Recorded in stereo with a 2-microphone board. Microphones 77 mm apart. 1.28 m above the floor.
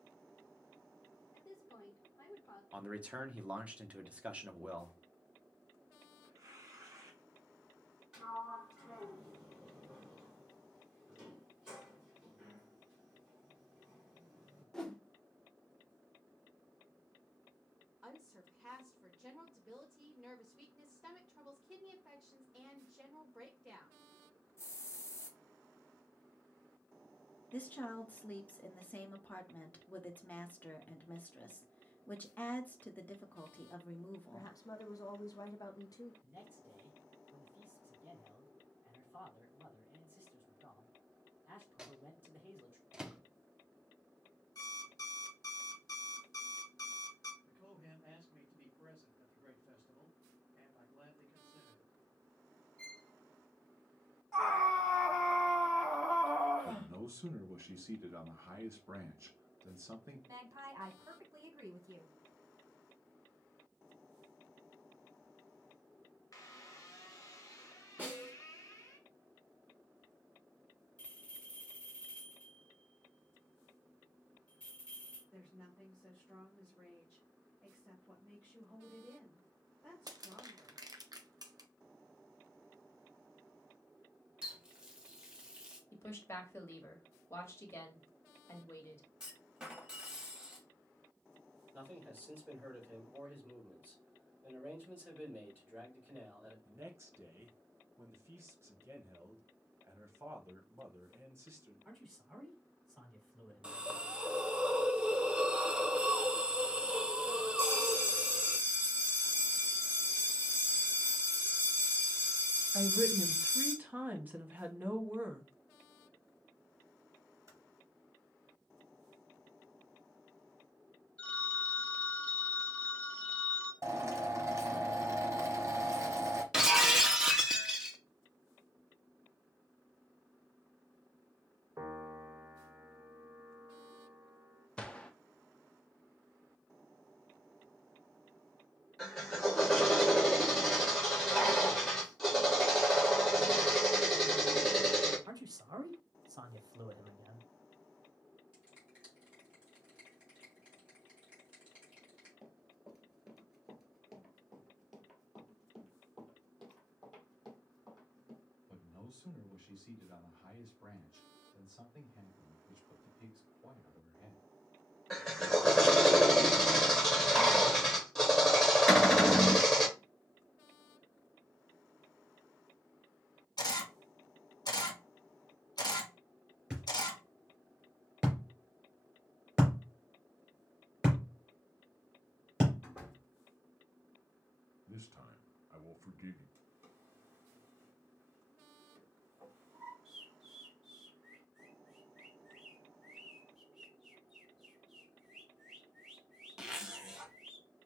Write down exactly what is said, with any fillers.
At this point, I would file... On the return, he launched into a discussion of Will. Draw ten. Unsurpassed for general debility, nervous weakness, stomach troubles, kidney infections, and general breakdown. This child sleeps in the same apartment with its master and mistress, which adds to the difficulty of removal. Perhaps Mother was always right about me, too. The next day, when the feast was again held, and her father, mother, and sisters were gone, Ashpole went to the hazel tree. The Cohen asked me to be present at the great festival, and I gladly consented. No sooner was she seated on the highest branch than something... Magpie, I perfectly agree with you. There's nothing so strong as rage, except what makes you hold it in. That's stronger. He pushed back the lever, watched again, and waited. Nothing has since been heard of him or his movements, and arrangements have been made to drag the canal at a... Next day, when the feast was again held, and her father, mother, and sister... Aren't you sorry? Sonia flew at him. I've written him three times and have had no word. Aren't you sorry? Sonia flew at him again. But no sooner was she seated on the highest branch than something happened which put the pigs quite out of her head. This time, I will forgive you.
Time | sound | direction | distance
1.3 | a woman speaking | 40° left (ahead or behind) | 1.0 m
2.7 | a man speaking | 15° right (ahead or behind) | 0.8 m
6.2 | tearing paper | 50° right (ahead or behind) | 1.2 m
8.1 | a sliding door | 10° right (ahead or behind) | 2.5 m
14.7 | a whoosh | 10° left (ahead or behind) | 0.6 m
18.0 | a woman speaking | 10° right (ahead or behind) | 0.9 m
24.6 | a hiss | 40° left (ahead or behind) | 0.9 m
27.5 | a woman speaking | 25° left (ahead or behind) | 0.9 m
34.3 | a woman speaking | 55° left (ahead or behind) | 0.6 m
36.2 | a man speaking | 25° right (ahead or behind) | 3.5 m
41.8 | a microwave | 10° right (ahead or behind) | 0.5 m
44.5 | an alarm clock | 55° left (ahead or behind) | 1.2 m
47.4 | a man speaking | 25° right (ahead or behind) | 2.5 m
52.8 | a violin | 15° left (ahead or behind) | 0.8 m
54.3 | a scream | centre (ahead or behind) | 2 m
56.6 | a man speaking | 40° right (ahead or behind) | 1.6 m
60.3 | a woman speaking | 45° right (ahead or behind) | 1.1 m
66.3 | a squeak | 50° left (ahead or behind) | 1.1 m
68.0 | a snare drum | 20° right (ahead or behind) | 3.5 m
71.0 | a bell | 15° left (ahead or behind) | 1.5 m
75.3 | a woman speaking | 10° right (ahead or behind) | 2.5 m
80.1 | crushing | 60° right (ahead or behind) | 0.7 m
84.4 | a running tap | 10° right (ahead or behind) | 0.9 m
85.9 | a woman speaking | 35° left (ahead or behind) | 1.3 m
89.2 | a clunk | 10° right (ahead or behind) | 1.2 m
91.7 | a man speaking | 20° right (ahead or behind) | 4 m
96.7 | a man speaking | 35° right (ahead or behind) | 1.3 m
101.8 | a man speaking | 5° right (ahead or behind) | 3 m
103.6 | a hiss | 15° right (ahead or behind) | 0.6 m
107.6 | a bell | 35° left (ahead or behind) | 0.9 m
112.7 | a woman speaking | 25° right (ahead or behind) | 1.0 m
117.5 | typing on a keyboard | 40° right (ahead or behind) | 1.5 m
121.2 | a phone ringing | 20° left (ahead or behind) | 0.8 m
123.8 | a drill | 45° right (ahead or behind) | 0.9 m
126.5 | breaking glass | 10° right (ahead or behind) | 0.7 m
131.8 | a piano | 40° right (ahead or behind) | 0.8 m
134.8 | a gunshot | 15° left (ahead or behind) | 0.6 m
139.0 | a drill | 5° left (ahead or behind) | 1.6 m
145.3 | a man speaking | 65° right (ahead or behind) | 0.6 m
148.5 | a finger snap | 15° right (ahead or behind) | 3.5 m
152.4 | running footsteps | 10° right (ahead or behind) | 1.4 m
158.7 | a man speaking | 10° right (ahead or behind) | 3.5 m
165.1 | a drill | centre (ahead or behind) | 1.3 m
168.9 | a cupboard door | centre (ahead or behind) | 4 m
173.6 | a camera shutter | 70° left (ahead or behind) | 0.9 m
176.7 | a thud | 10° right (ahead or behind) | 3.5 m
182.8 | a door slam | 15° right (ahead or behind) | 2 m
184.9 | a man speaking | 45° right (ahead or behind) | 0.7 m
186.6 | a drawer | 35° right (ahead or behind) | 1.8 m
190.1 | a bird | 5° right (ahead or behind) | 1.2 m
196.6 | a zipper | 10° right (ahead or behind) | 0.8 m